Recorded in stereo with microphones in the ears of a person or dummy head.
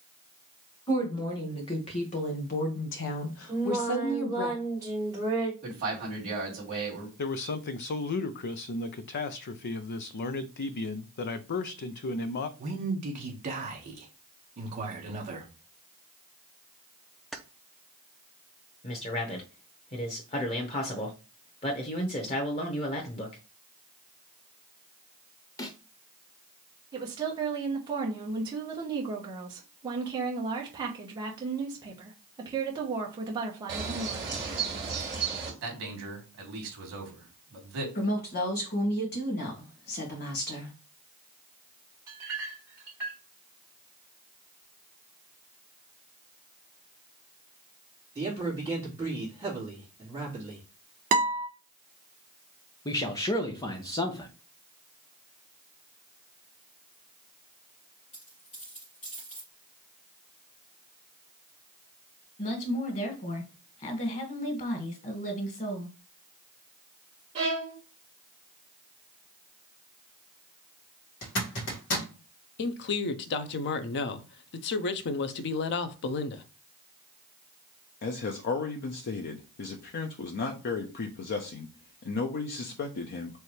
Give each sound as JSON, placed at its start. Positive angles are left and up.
{"t": 0.9, "sound": "a woman speaking", "side_deg": 20, "distance_m": 1.9}
{"t": 3.5, "sound": "singing", "side_deg": -20, "distance_m": 3.0}
{"t": 5.6, "sound": "a man speaking", "side_deg": -45, "distance_m": 2.5}
{"t": 7.2, "sound": "a man speaking", "side_deg": 50, "distance_m": 0.5}
{"t": 12.6, "sound": "a man speaking", "side_deg": -40, "distance_m": 1.5}
{"t": 17.3, "sound": "keys jangling", "side_deg": 0, "distance_m": 0.5}
{"t": 18.8, "sound": "a man speaking", "side_deg": 30, "distance_m": 0.9}
{"t": 25.6, "sound": "a snare drum", "side_deg": 20, "distance_m": 0.8}
{"t": 26.9, "sound": "a woman speaking", "side_deg": -25, "distance_m": 1.1}
{"t": 33.7, "sound": "a bird", "side_deg": -15, "distance_m": 3.0}
{"t": 35.6, "sound": "a man speaking", "side_deg": -65, "distance_m": 2.0}
{"t": 38.0, "sound": "a woman speaking", "side_deg": 45, "distance_m": 1.6}
{"t": 42.1, "sound": "a clink", "side_deg": -15, "distance_m": 2.5}
{"t": 48.1, "sound": "a man speaking", "side_deg": -15, "distance_m": 2.5}
{"t": 51.1, "sound": "a guitar", "side_deg": -35, "distance_m": 1.4}
{"t": 52.9, "sound": "a man speaking", "side_deg": 15, "distance_m": 0.7}
{"t": 58.1, "sound": "a dropped coin", "side_deg": 30, "distance_m": 2.0}
{"t": 62.4, "sound": "a woman speaking", "side_deg": 35, "distance_m": 1.8}
{"t": 67.3, "sound": "a violin", "side_deg": -30, "distance_m": 2.0}
{"t": 71.2, "sound": "a zipper", "side_deg": 65, "distance_m": 2.0}
{"t": 72.6, "sound": "a man speaking", "side_deg": 55, "distance_m": 0.7}
{"t": 78.0, "sound": "a man speaking", "side_deg": 50, "distance_m": 0.6}